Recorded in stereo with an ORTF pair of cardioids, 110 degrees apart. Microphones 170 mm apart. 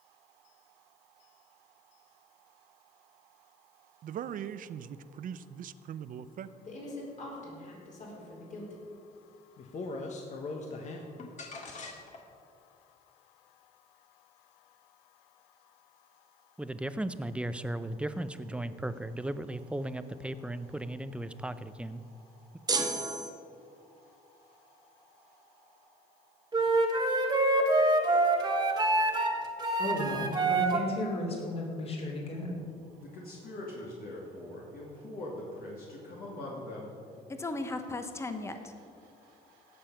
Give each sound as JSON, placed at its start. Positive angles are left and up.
{"t": 4.0, "sound": "a man speaking", "azimuth_deg": -50, "distance_m": 0.6}
{"t": 6.6, "sound": "a woman speaking", "azimuth_deg": 45, "distance_m": 4.5}
{"t": 9.6, "sound": "a man speaking", "azimuth_deg": 45, "distance_m": 1.3}
{"t": 11.2, "sound": "crumpling", "azimuth_deg": 45, "distance_m": 2.0}
{"t": 16.6, "sound": "a man speaking", "azimuth_deg": -5, "distance_m": 0.5}
{"t": 22.7, "sound": "a chime", "azimuth_deg": -20, "distance_m": 0.9}
{"t": 26.5, "sound": "a flute", "azimuth_deg": -25, "distance_m": 1.7}
{"t": 29.8, "sound": "a woman speaking", "azimuth_deg": 35, "distance_m": 3.0}
{"t": 33.0, "sound": "a man speaking", "azimuth_deg": 55, "distance_m": 2.5}
{"t": 37.3, "sound": "a woman speaking", "azimuth_deg": 15, "distance_m": 1.1}